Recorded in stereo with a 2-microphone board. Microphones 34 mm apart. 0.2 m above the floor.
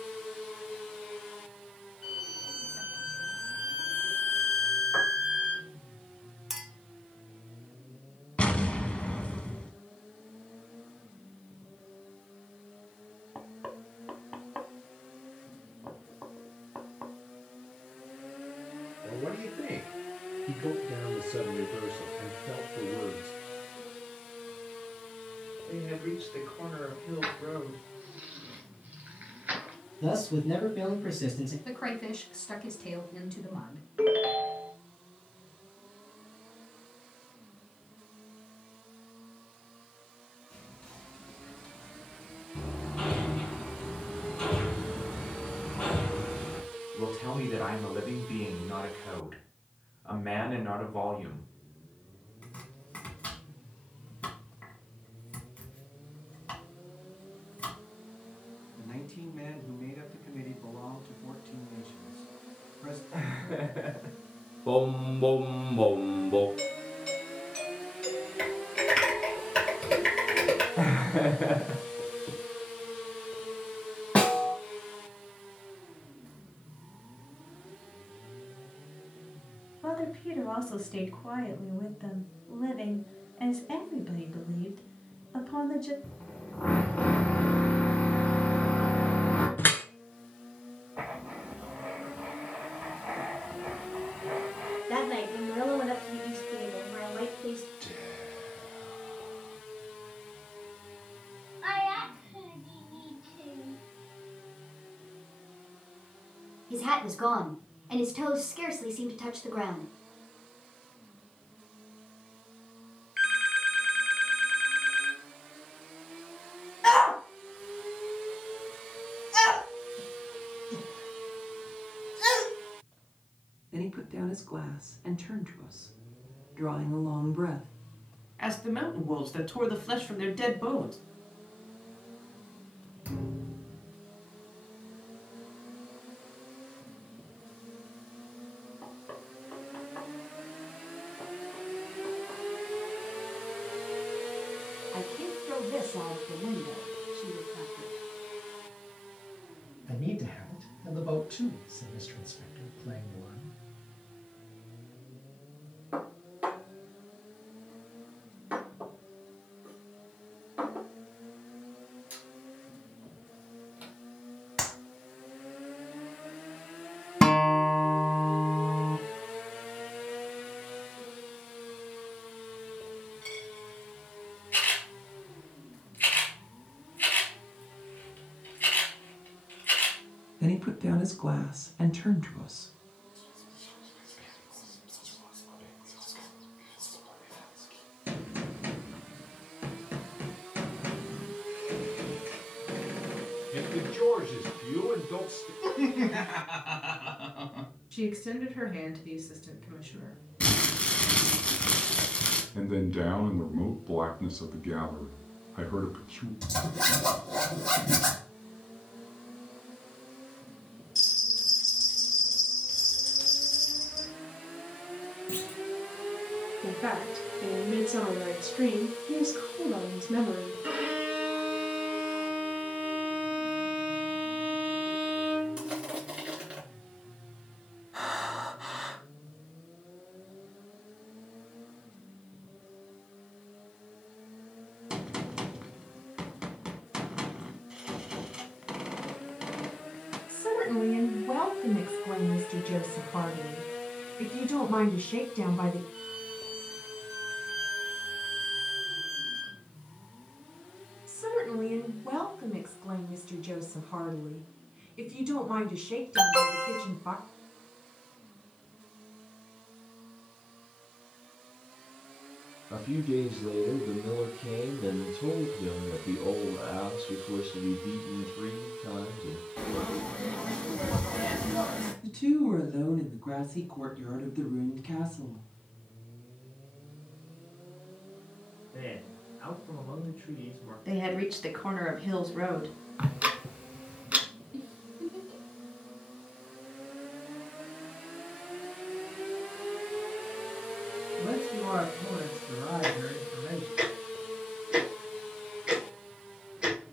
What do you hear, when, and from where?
2.0 s a violin: 5° right (ahead or behind), 2.5 m
4.9 s a piano: 10° left (ahead or behind), 3 m
6.5 s a clink: 10° right (ahead or behind), 0.7 m
8.4 s an explosion: 40° left (ahead or behind), 0.8 m
13.3 s knocking: 10° right (ahead or behind), 0.8 m
19.0 s a man speaking: 50° right (ahead or behind), 2.5 m
25.7 s a woman speaking: 10° left (ahead or behind), 3.5 m
27.2 s keys jangling: 60° right (ahead or behind), 2.5 m
30.0 s a man speaking: centre (ahead or behind), 1.2 m
31.6 s a woman speaking: 25° left (ahead or behind), 1.3 m
34.0 s a ringtone: 50° right (ahead or behind), 0.8 m
40.5 s whispering: 25° left (ahead or behind), 2.5 m
42.5 s hammering: 20° left (ahead or behind), 1.7 m
46.9 s a man speaking: 5° right (ahead or behind), 3 m
52.4 s chopping: 40° left (ahead or behind), 1.5 m
58.8 s a man speaking: 25° left (ahead or behind), 2 m
63.1 s laughter: 35° right (ahead or behind), 1.8 m
64.7 s singing: centre (ahead or behind), 0.7 m
66.6 s a doorbell: 20° left (ahead or behind), 3 m
68.4 s typing on a keyboard: 15° left (ahead or behind), 3 m
70.8 s laughter: 30° left (ahead or behind), 1.5 m
74.2 s a snare drum: 35° left (ahead or behind), 2.5 m
79.8 s a woman speaking: 20° left (ahead or behind), 1.4 m
86.0 s a drill: 45° left (ahead or behind), 1.2 m
89.6 s dripping: 75° left (ahead or behind), 0.6 m
91.0 s writing: 45° right (ahead or behind), 1.1 m
94.9 s a woman speaking: 10° left (ahead or behind), 3 m
97.8 s whispering: 25° left (ahead or behind), 1.8 m
101.6 s a child speaking: 20° right (ahead or behind), 0.7 m
106.7 s a woman speaking: 20° right (ahead or behind), 1.6 m
113.2 s a phone ringing: 5° right (ahead or behind), 0.7 m
116.8 s a shout: 20° left (ahead or behind), 1.1 m
123.7 s a woman speaking: 30° right (ahead or behind), 1.7 m
128.4 s a man speaking: 15° left (ahead or behind), 1.2 m
133.1 s a thud: 60° right (ahead or behind), 1.6 m
138.8 s knocking: 55° left (ahead or behind), 1.6 m
144.9 s a woman speaking: 35° right (ahead or behind), 1.4 m
149.9 s a man speaking: 30° left (ahead or behind), 2.5 m
155.9 s dishes clattering: 45° right (ahead or behind), 2.5 m
162.1 s a squeak: 50° right (ahead or behind), 2 m
164.6 s a clap: 5° left (ahead or behind), 0.8 m
167.2 s a guitar: 15° left (ahead or behind), 0.5 m
173.2 s a dropped coin: 35° left (ahead or behind), 2.5 m
174.5 s a camera shutter: 70° left (ahead or behind), 2.5 m
180.4 s a woman speaking: 5° right (ahead or behind), 1.9 m
183.2 s whispering: 25° left (ahead or behind), 1.5 m
188.1 s a gunshot: 70° right (ahead or behind), 1.0 m
193.5 s a man speaking: 35° left (ahead or behind), 1.6 m
195.6 s laughter: 15° left (ahead or behind), 1.2 m
197.9 s a woman speaking: 15° right (ahead or behind), 1.9 m
200.4 s crumpling: 35° left (ahead or behind), 0.7 m
202.5 s a man speaking: 25° right (ahead or behind), 1.2 m
206.4 s a zipper: 15° left (ahead or behind), 3 m
210.9 s a bell: centre (ahead or behind), 3 m
215.3 s a clunk: 80° left, 0.9 m
216.6 s a woman speaking: 25° right (ahead or behind), 2.5 m
220.6 s a violin: 50° right (ahead or behind), 1.6 m
225.6 s crushing: 30° right (ahead or behind), 2.5 m
227.9 s breathing: 10° right (ahead or behind), 0.6 m
234.9 s a gunshot: 25° right (ahead or behind), 0.7 m
240.3 s a woman speaking: 45° left (ahead or behind), 1.3 m
245.9 s a violin: 5° right (ahead or behind), 1.3 m
251.1 s a woman speaking: 25° right (ahead or behind), 1.6 m
256.1 s an alarm: 25° right (ahead or behind), 1.8 m
262.7 s a man speaking: 30° right (ahead or behind), 1.4 m
269.6 s frying: 30° left (ahead or behind), 1.1 m
272.0 s a woman speaking: 20° left (ahead or behind), 3 m
278.7 s a man speaking: 45° left (ahead or behind), 1.9 m
280.9 s a woman speaking: 15° right (ahead or behind), 1.3 m
283.0 s ticking: 50° right (ahead or behind), 0.7 m
284.5 s a giggle: 40° right (ahead or behind), 1.6 m
291.2 s a man speaking: 45° right (ahead or behind), 1.5 m
292.8 s ticking: 30° right (ahead or behind), 1.9 m